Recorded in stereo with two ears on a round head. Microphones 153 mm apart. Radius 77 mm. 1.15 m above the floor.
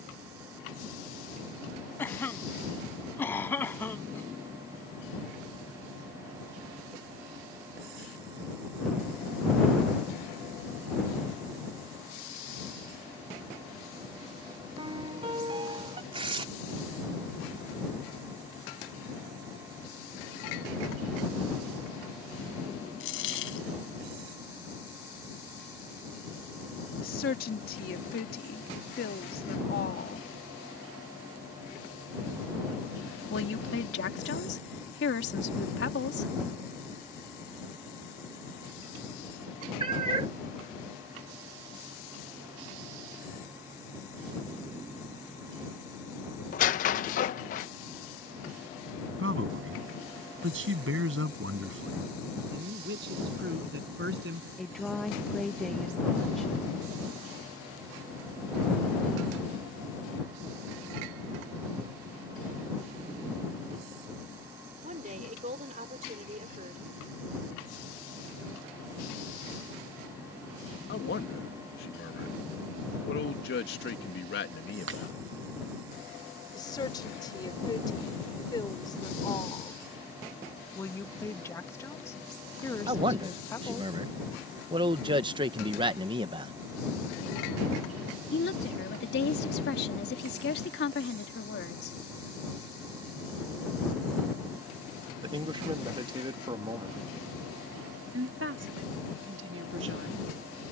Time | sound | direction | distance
2.0 | a cough | 15° left (ahead or behind) | ?
14.8 | a piano | 30° right (ahead or behind) | ?
16.1 | tearing paper | 30° right (ahead or behind) | ?
23.0 | a dropped coin | 80° left | ?
27.0 | a woman speaking | 55° left (ahead or behind) | ?
33.3 | a woman speaking | 70° left (ahead or behind) | ?
39.8 | a cat meowing | 30° right (ahead or behind) | ?
46.5 | a squeak | 50° left (ahead or behind) | ?
49.2 | a man speaking | 85° right | ?
52.5 | a man speaking | 70° right (ahead or behind) | ?
54.6 | a woman speaking | centre (ahead or behind) | ?
64.8 | a woman speaking | 45° right (ahead or behind) | ?
70.9 | a man speaking | 65° left (ahead or behind) | ?
74.9 | breaking glass | 80° right | ?
76.5 | a woman speaking | 25° left (ahead or behind) | ?
80.8 | a woman speaking | 15° left (ahead or behind) | ?
82.9 | a man speaking | 25° right (ahead or behind) | ?
88.3 | a woman speaking | 70° left (ahead or behind) | ?
95.2 | a man speaking | 25° right (ahead or behind) | ?
98.1 | a woman speaking | 80° right | ?